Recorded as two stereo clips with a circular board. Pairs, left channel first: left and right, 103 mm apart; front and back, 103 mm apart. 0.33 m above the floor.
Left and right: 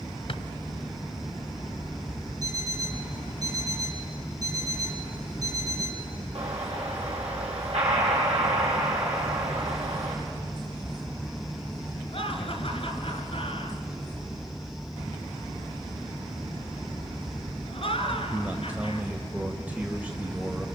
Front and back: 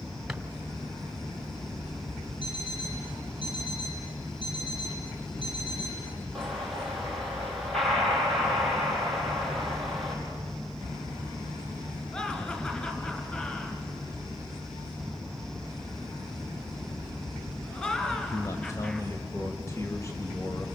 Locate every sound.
0.3 s a drawer: 95° left, 1.1 m
2.4 s an alarm clock: 40° right, 5.5 m
6.3 s an explosion: 85° right, 6 m
12.1 s laughter: 80° left, 2.5 m
18.3 s a man speaking: 25° right, 1.7 m